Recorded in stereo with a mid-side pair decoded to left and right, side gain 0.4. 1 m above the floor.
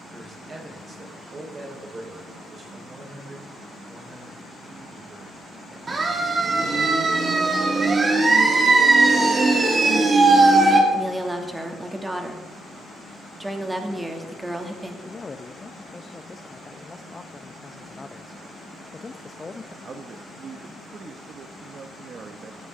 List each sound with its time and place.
0.1 s a man speaking: 40° right, 4 m
5.9 s a siren: 40° right, 3 m
10.9 s a woman speaking: 15° right, 2.5 m
15.1 s a man speaking: 30° left, 0.8 m
19.8 s a man speaking: 50° right, 0.9 m